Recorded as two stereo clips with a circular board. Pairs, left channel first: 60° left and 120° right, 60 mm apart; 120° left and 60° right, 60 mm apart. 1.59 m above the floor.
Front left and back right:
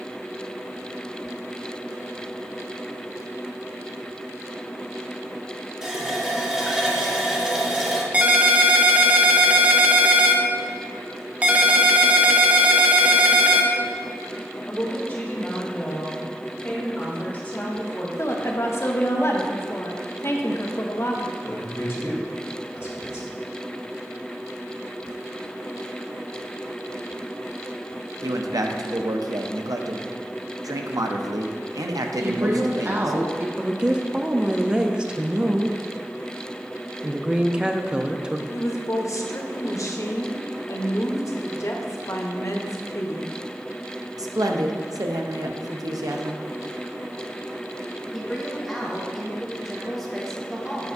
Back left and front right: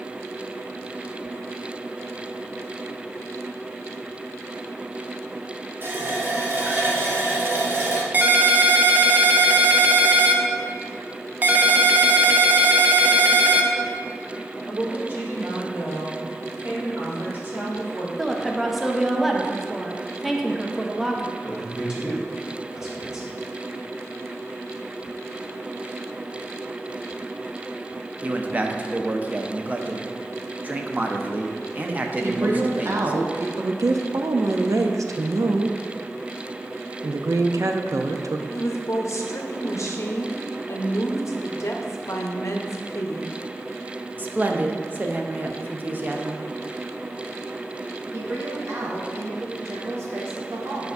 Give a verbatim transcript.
Philip had brought Sylvia a letter for her, thanking her for the locket. Me too. He went back to the work he had neglected, drank moderately, and acted impulsively. Out, but gave all my legs to move. And the green caterpillar took with both strength and machine and moved to the depths by men's pity. Splendid, said Henriette with enthusiasm. He brought out and he looked at the whole space of the hall.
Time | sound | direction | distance
5.8 | a running tap | 50° right | 0.8 m
8.1 | a ringtone | 75° right | 0.6 m
14.6 | a woman speaking | 5° right | 1.6 m
18.2 | a woman speaking | 25° left | 0.7 m
21.4 | a man speaking | 10° left | 1.7 m
28.2 | a man speaking | 120° right | 0.6 m
32.2 | a woman speaking | 75° right | 0.8 m
33.6 | a woman speaking | 45° right | 0.5 m
38.5 | a woman speaking | 90° left | 0.8 m
44.2 | a woman speaking | 120° right | 0.7 m
48.1 | a woman speaking | 30° right | 1.3 m